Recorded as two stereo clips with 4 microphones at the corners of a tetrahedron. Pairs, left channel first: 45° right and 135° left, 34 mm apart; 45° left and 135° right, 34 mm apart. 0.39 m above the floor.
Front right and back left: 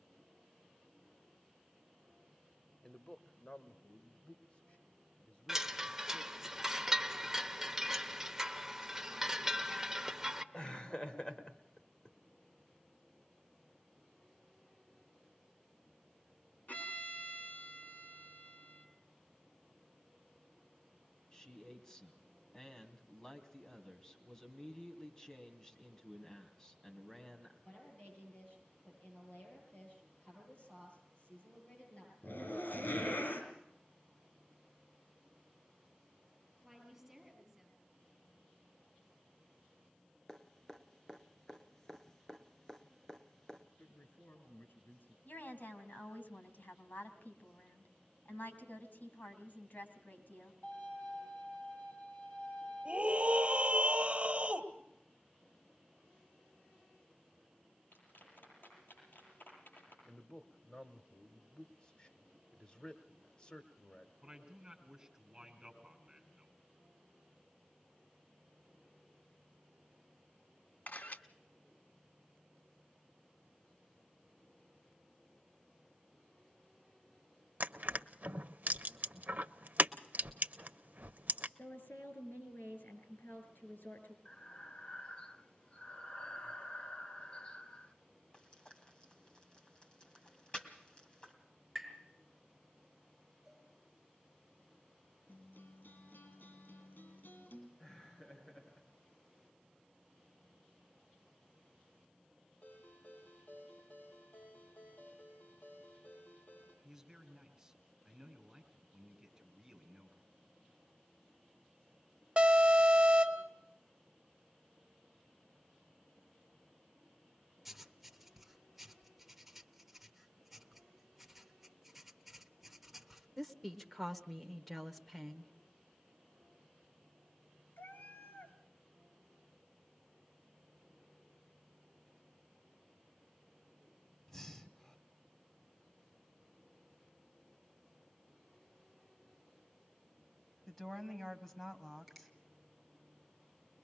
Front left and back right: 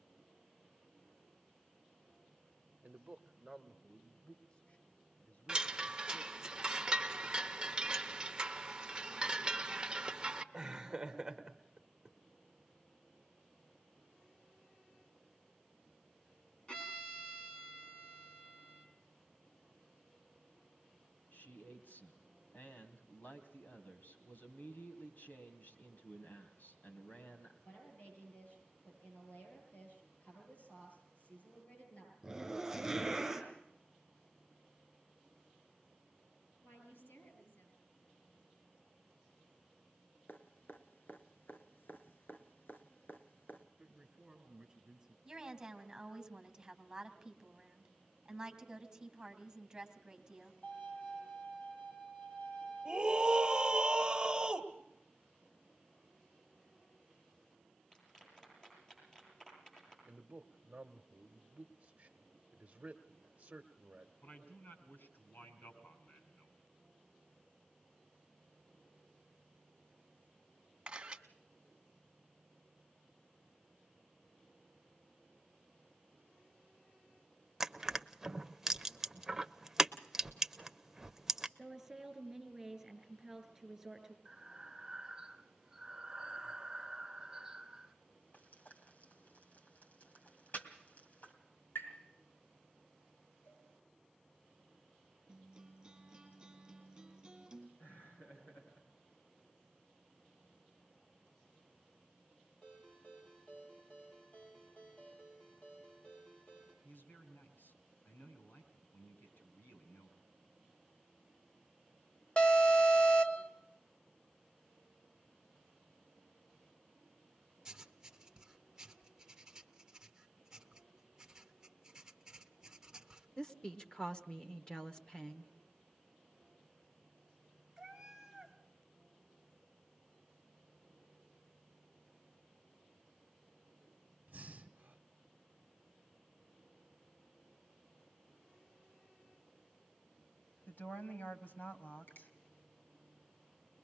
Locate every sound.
2.8 s a man speaking: 110° right, 1.2 m; by 6.5 s 20° left, 3.5 m
5.5 s a chime: 165° right, 0.8 m
10.5 s laughter: 80° right, 1.5 m
16.7 s a violin: 15° right, 4 m
21.3 s a man speaking: 25° left, 3 m
27.6 s a woman speaking: 5° left, 10 m
32.2 s a zipper: 55° right, 4.5 m
36.6 s a woman speaking: 50° left, 8 m
40.3 s dripping: 30° left, 1.3 m
43.8 s a man speaking: 55° right, 4 m
45.2 s a woman speaking: 60° right, 3 m
50.6 s a violin: 5° right, 8 m
52.9 s a scream: 170° left, 1.9 m
57.9 s a clap: 25° right, 9.5 m
60.0 s a man speaking: 85° right, 1.3 m
64.2 s a man speaking: 60° left, 4 m
70.9 s a camera shutter: 70° right, 1.1 m
77.6 s crushing: 150° left, 0.5 m
81.6 s a woman speaking: 55° right, 6 m
84.2 s breathing: 70° right, 1.0 m
88.3 s frying: 15° left, 2.5 m
91.8 s tapping: 40° left, 6 m
93.5 s a cowbell: 50° left, 7.5 m
95.3 s a guitar: 60° right, 3 m
97.8 s laughter: 20° left, 6 m
102.6 s a ringtone: 10° right, 6.5 m
106.8 s a man speaking: 60° left, 4 m
112.4 s an alarm: 95° left, 1.4 m
117.7 s writing: 155° right, 0.8 m
123.4 s a woman speaking: 45° left, 1.1 m
127.8 s a cat meowing: 50° right, 2 m
134.3 s breathing: 115° right, 1.2 m
140.7 s a woman speaking: 35° left, 2 m
142.1 s a finger snap: 45° left, 3 m